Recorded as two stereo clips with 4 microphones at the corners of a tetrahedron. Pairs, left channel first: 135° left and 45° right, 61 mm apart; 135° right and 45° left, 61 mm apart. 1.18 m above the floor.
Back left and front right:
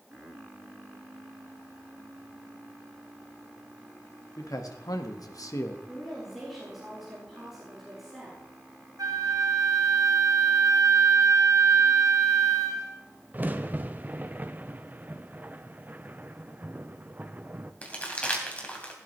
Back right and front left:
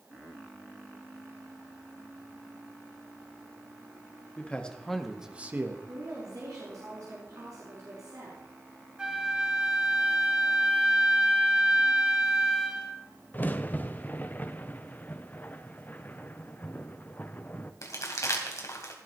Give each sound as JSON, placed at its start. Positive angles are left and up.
{"t": 4.4, "sound": "a man speaking", "azimuth_deg": 160, "distance_m": 1.9}
{"t": 5.9, "sound": "a woman speaking", "azimuth_deg": 40, "distance_m": 4.5}
{"t": 9.0, "sound": "a flute", "azimuth_deg": -30, "distance_m": 2.0}
{"t": 13.3, "sound": "a crack", "azimuth_deg": -90, "distance_m": 0.8}
{"t": 17.8, "sound": "crumpling", "azimuth_deg": -160, "distance_m": 2.5}